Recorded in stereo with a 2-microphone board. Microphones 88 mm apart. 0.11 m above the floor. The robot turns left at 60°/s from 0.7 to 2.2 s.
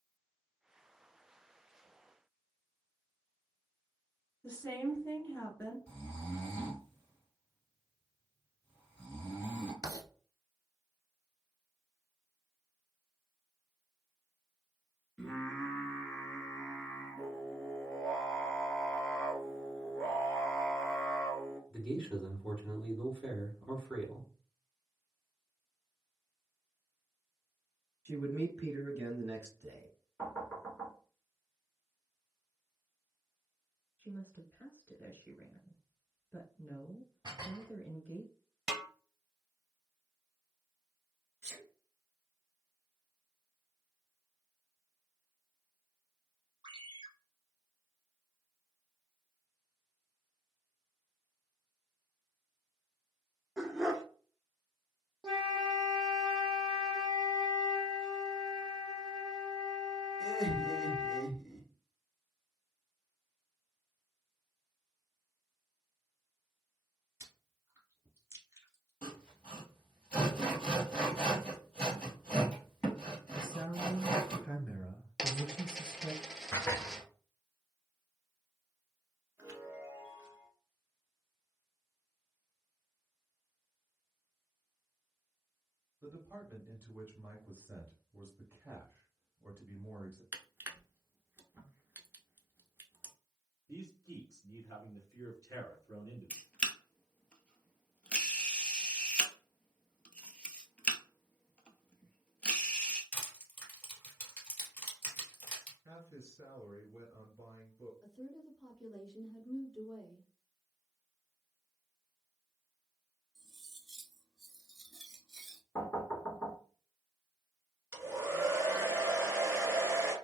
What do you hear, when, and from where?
4.4 s a woman speaking: 20° left (ahead or behind), 1.3 m
5.9 s snoring: 20° left (ahead or behind), 1.8 m
9.8 s writing: 45° right (ahead or behind), 1.1 m
15.2 s singing: 5° left (ahead or behind), 0.9 m
21.7 s a man speaking: centre (ahead or behind), 1.4 m
28.1 s a man speaking: 15° right (ahead or behind), 1.2 m
30.2 s knocking: 20° left (ahead or behind), 1.1 m
34.0 s a woman speaking: 20° left (ahead or behind), 1.2 m
37.2 s dishes clattering: 45° right (ahead or behind), 1.1 m
38.7 s a snare drum: centre (ahead or behind), 1.0 m
41.4 s a sneeze: 10° right (ahead or behind), 1.3 m
46.6 s a ringtone: 55° right (ahead or behind), 1.1 m
53.6 s a dog barking: 10° right (ahead or behind), 0.5 m
55.2 s a flute: 10° right (ahead or behind), 0.7 m
60.2 s laughter: centre (ahead or behind), 1.4 m
67.2 s chewing: 30° right (ahead or behind), 1.4 m
69.0 s sawing: 15° left (ahead or behind), 1.9 m
73.4 s a man speaking: 5° left (ahead or behind), 1.1 m
75.2 s a dropped coin: 5° right (ahead or behind), 0.6 m
76.5 s dishes clattering: 20° left (ahead or behind), 0.8 m
79.4 s a chime: 15° right (ahead or behind), 1.6 m
86.0 s a man speaking: 20° right (ahead or behind), 1.4 m
90.3 s crushing: 25° right (ahead or behind), 0.6 m
93.7 s a man speaking: 35° left (ahead or behind), 2 m
96.3 s a camera shutter: 10° left (ahead or behind), 0.6 m
103.1 s crushing: 20° left (ahead or behind), 2 m
105.8 s a man speaking: 25° right (ahead or behind), 1.7 m
108.0 s a woman speaking: 5° right (ahead or behind), 1.4 m
113.3 s cutlery clinking: centre (ahead or behind), 0.7 m
115.8 s knocking: 25° left (ahead or behind), 0.8 m
117.9 s a hair dryer: 20° right (ahead or behind), 1.7 m